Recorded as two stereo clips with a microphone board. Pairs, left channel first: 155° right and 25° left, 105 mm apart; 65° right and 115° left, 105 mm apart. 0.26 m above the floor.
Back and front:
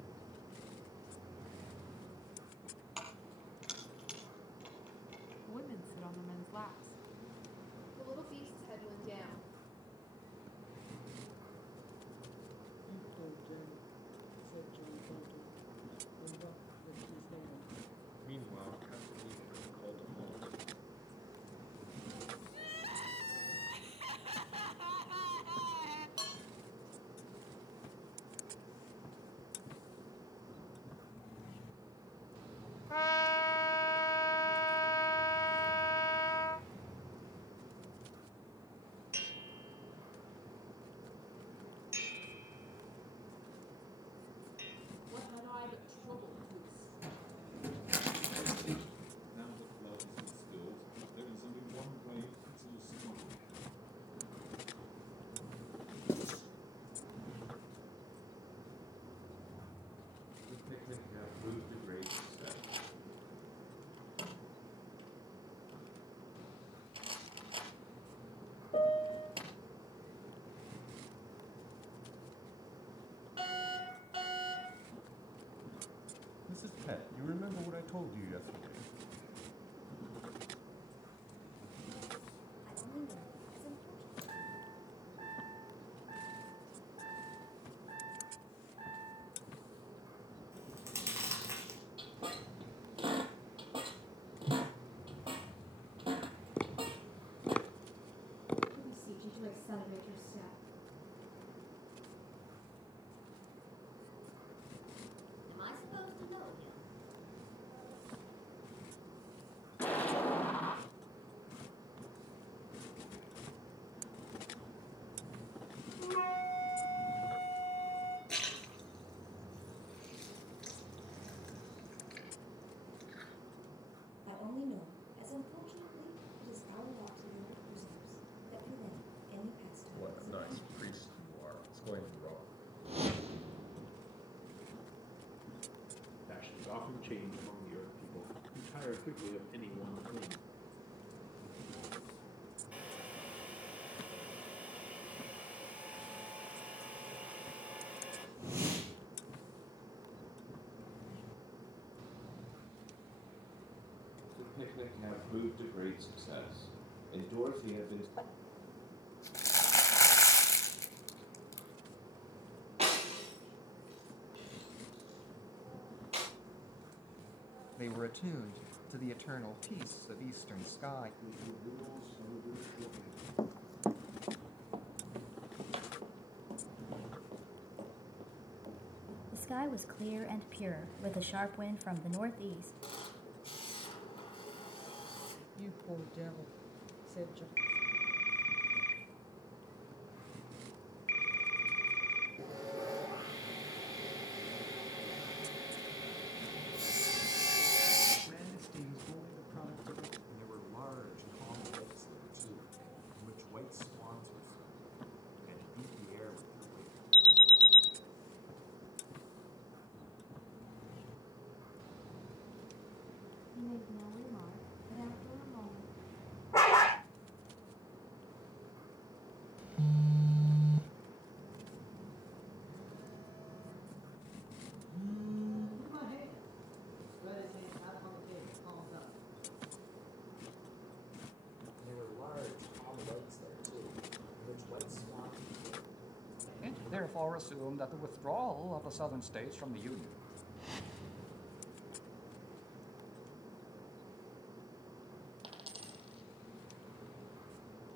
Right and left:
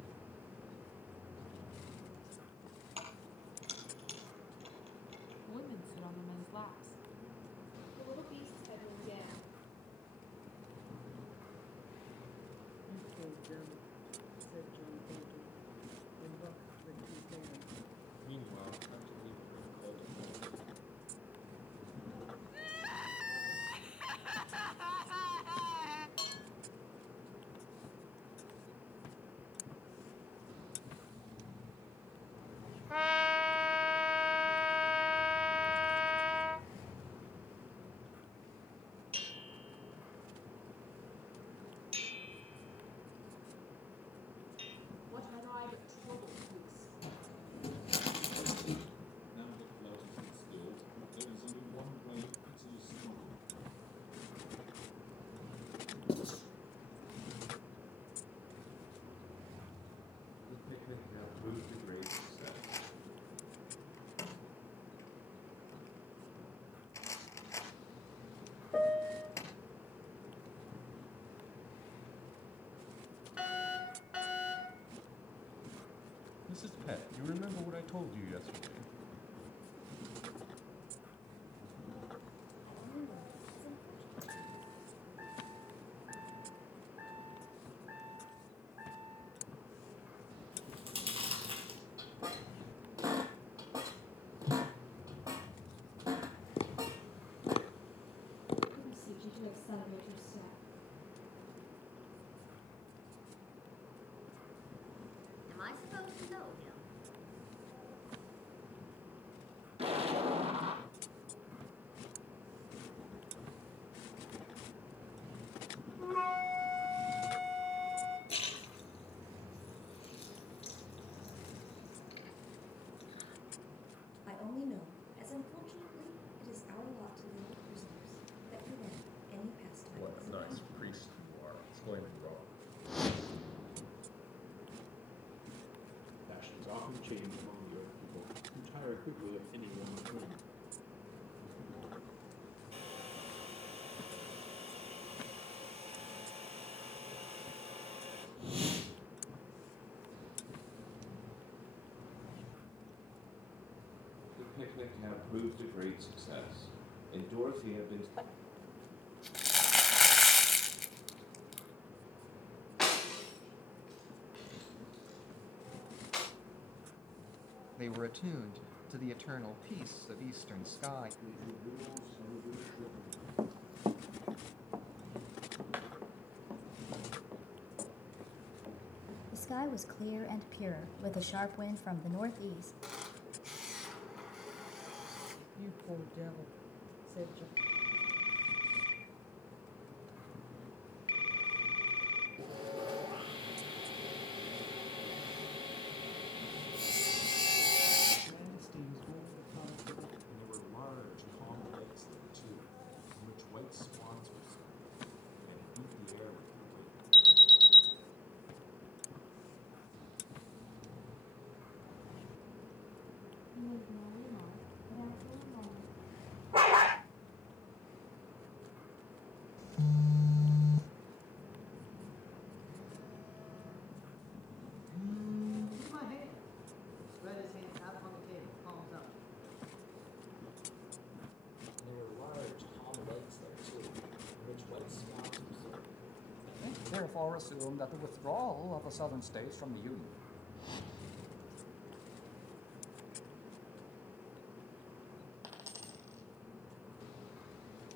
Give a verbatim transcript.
Women sit on the men's laps. The little beasts had been down. Meanwhile, after leaving her cold and warm. What had I but trouble to expect? Now that love is instilled, there is only one way to struggle. The picnic now proved a great success. Missus Pett, you remember what I told you yesterday? I beseech you to accelerate your step. Am I supposed to know him? I only know, as unfortunately it is our lot to live prisoners, that prevent any pastime. What a nice priest you are, exclaimed Rob. Fashions often change among the earth people, who tire quickly of any one thing. The picnic had proved a great success, and Dorothy had been... They were attuned to the eternal peace of eastern sky. The sky was clear and pure, with a sharp wind from the northeast. You poor devil, said John. Therefore assume that the withdrawal of the southern states from the Union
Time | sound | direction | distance
3.0 | keys jangling | 110° left | 4.5 m
5.5 | a woman speaking | 90° right | 1.9 m
8.0 | a woman speaking | 75° right | 6.5 m
12.9 | a woman speaking | 140° right | 3 m
18.2 | a man speaking | 55° right | 3.5 m
22.5 | crying | 30° left | 0.5 m
26.2 | dishes clattering | 25° right | 4.5 m
32.9 | a trumpet | 175° right | 0.6 m
39.1 | a bell | 90° left | 2.5 m
45.1 | a woman speaking | 60° left | 2.5 m
47.0 | a cupboard door | 45° right | 4.5 m
49.3 | a man speaking | 40° right | 5 m
56.1 | writing | 90° right | 4 m
60.5 | a man speaking | 25° right | 3.5 m
62.0 | a rattle | 5° right | 2.5 m
68.7 | a piano | 155° right | 1.4 m
73.4 | a fire alarm | 35° left | 5 m
76.5 | a man speaking | 35° left | 1.6 m
82.7 | a woman speaking | 70° right | 5 m
84.2 | a chime | 50° left | 4 m
90.5 | chewing | 85° left | 2.5 m
92.0 | a squeak | 55° left | 1.6 m
96.6 | tapping | 80° right | 0.7 m
98.8 | a woman speaking | 35° right | 4 m
105.5 | a woman speaking | 30° left | 4 m
109.8 | an explosion | 130° left | 4 m
116.0 | a flute | 155° right | 3 m
118.3 | a splash | 75° right | 4.5 m
124.3 | a woman speaking | 20° left | 6 m
129.9 | a man speaking | 110° right | 4 m
132.8 | a whoosh | 20° left | 3 m
136.3 | a man speaking | 135° left | 5.5 m
142.7 | a hair dryer | 100° left | 2.5 m
148.4 | a whoosh | 90° left | 5 m
154.4 | a man speaking | 70° left | 6.5 m
158.2 | crumpling | 155° right | 1.8 m
162.8 | breaking glass | 20° left | 8 m
167.8 | a man speaking | 170° left | 0.9 m
171.2 | a man speaking | 45° left | 9 m
173.4 | running footsteps | 160° left | 0.5 m
179.3 | a woman speaking | 35° right | 1.2 m
182.8 | a camera shutter | 165° right | 2.5 m
185.6 | a woman speaking | 110° left | 1.2 m
187.6 | a phone ringing | 100° right | 1.3 m
192.4 | sawing | 75° left | 3.5 m
198.3 | a man speaking | 70° right | 3.5 m
200.3 | a man speaking | 35° right | 2.5 m
207.1 | an alarm | 125° left | 1.1 m
213.6 | a woman speaking | 70° right | 2 m
216.5 | a dog barking | 140° left | 6 m
219.6 | a phone buzzing | 45° right | 0.5 m
221.3 | a phone buzzing | 35° left | 6 m
225.8 | a man speaking | 20° left | 3 m
231.8 | a man speaking | 40° right | 8 m
236.6 | a man speaking | 55° right | 1.2 m
240.6 | a whoosh | 65° right | 2 m
245.4 | a dropped coin | 45° left | 1.7 m